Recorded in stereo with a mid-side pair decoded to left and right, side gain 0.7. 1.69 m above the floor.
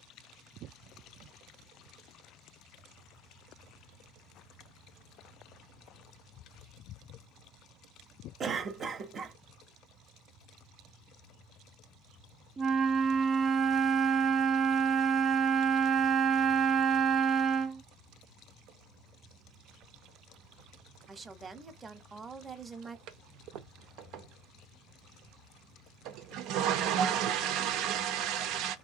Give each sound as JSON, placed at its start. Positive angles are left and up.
{"t": 8.4, "sound": "a cough", "azimuth_deg": -35, "distance_m": 0.7}
{"t": 12.6, "sound": "a flute", "azimuth_deg": -25, "distance_m": 0.6}
{"t": 21.1, "sound": "a woman speaking", "azimuth_deg": -20, "distance_m": 0.9}
{"t": 23.1, "sound": "a toilet flushing", "azimuth_deg": -60, "distance_m": 0.6}